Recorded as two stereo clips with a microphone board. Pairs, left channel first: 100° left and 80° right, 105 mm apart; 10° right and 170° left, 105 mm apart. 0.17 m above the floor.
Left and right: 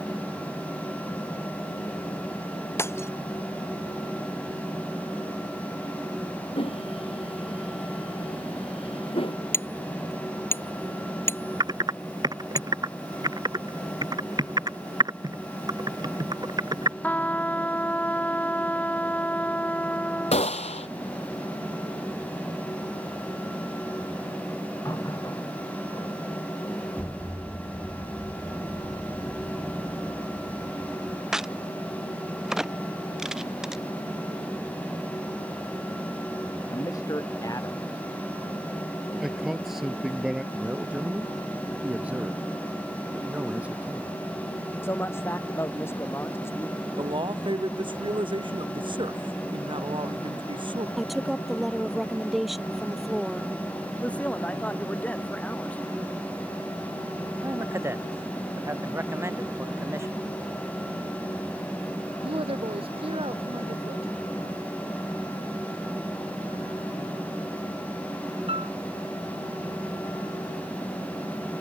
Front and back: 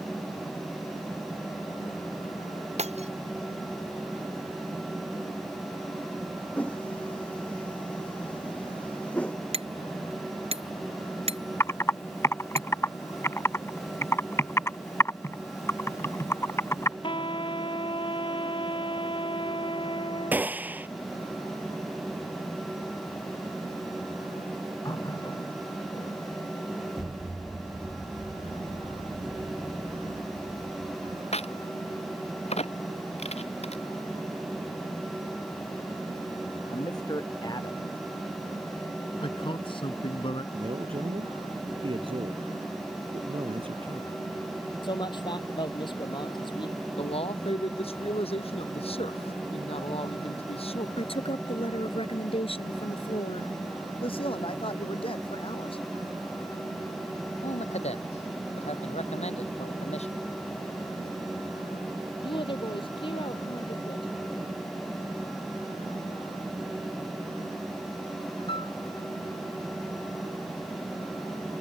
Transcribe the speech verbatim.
I caught something, but I... Well, gentlemen, he observed, but no answer came. So much fact about Mister Montes being... The law favored this realization of the serf, in not allowing him to be sold. I took up the letter of recommendation from the floor. Lucille and I thought you were dead for hours. I am a cadet, but have been recommended for the commission. You other boys, clear out from under foot.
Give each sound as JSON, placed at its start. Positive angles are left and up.
{"t": 2.8, "sound": "breaking glass", "azimuth_deg": 170}
{"t": 6.6, "sound": "a whoosh", "azimuth_deg": 70}
{"t": 9.5, "sound": "hammering", "azimuth_deg": 165}
{"t": 11.6, "sound": "typing on a keyboard", "azimuth_deg": -60}
{"t": 17.0, "sound": "a trumpet", "azimuth_deg": 25}
{"t": 20.3, "sound": "a gunshot", "azimuth_deg": 100}
{"t": 24.9, "sound": "a running tap", "azimuth_deg": 45}
{"t": 27.0, "sound": "an explosion", "azimuth_deg": -170}
{"t": 31.3, "sound": "a crack", "azimuth_deg": 5}
{"t": 36.7, "sound": "a man speaking", "azimuth_deg": 40}
{"t": 39.2, "sound": "a man speaking", "azimuth_deg": 5}
{"t": 40.5, "sound": "a man speaking", "azimuth_deg": -155}
{"t": 44.8, "sound": "a man speaking", "azimuth_deg": 35}
{"t": 47.0, "sound": "a man speaking", "azimuth_deg": -35}
{"t": 51.0, "sound": "a woman speaking", "azimuth_deg": 10}
{"t": 54.0, "sound": "a woman speaking", "azimuth_deg": 25}
{"t": 57.4, "sound": "a man speaking", "azimuth_deg": -10}
{"t": 62.2, "sound": "a woman speaking", "azimuth_deg": -50}
{"t": 68.5, "sound": "a piano", "azimuth_deg": -50}